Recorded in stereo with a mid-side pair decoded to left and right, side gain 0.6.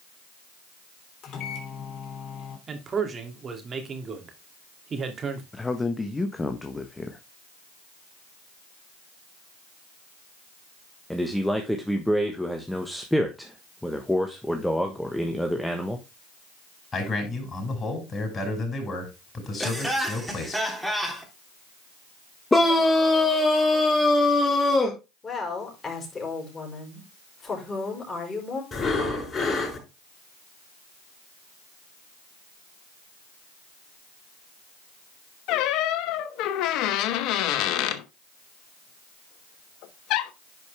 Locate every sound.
1.2 s a microwave: 45° left, 3 m
2.7 s a man speaking: 35° right, 2.5 m
5.5 s a man speaking: 15° left, 1.1 m
11.1 s a man speaking: 5° left, 1.4 m
16.9 s a man speaking: 25° left, 6 m
19.6 s laughter: straight ahead, 3 m
22.5 s a scream: 15° left, 1.8 m
25.2 s a woman speaking: 20° left, 5 m
28.7 s breathing: 30° left, 5.5 m
35.5 s a squeak: 70° left, 1.0 m